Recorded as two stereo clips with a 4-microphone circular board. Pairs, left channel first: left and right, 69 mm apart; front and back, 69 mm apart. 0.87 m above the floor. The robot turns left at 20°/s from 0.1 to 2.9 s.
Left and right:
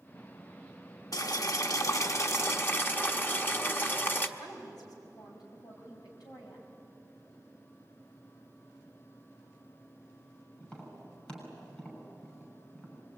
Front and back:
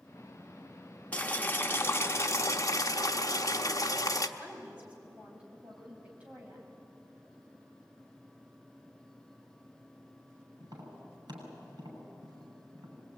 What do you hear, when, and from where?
1.1 s boiling: 70° left, 1.1 m; by 4.3 s 35° left, 1.1 m
4.4 s a woman speaking: 105° left, 6 m
10.6 s tapping: 165° left, 6.5 m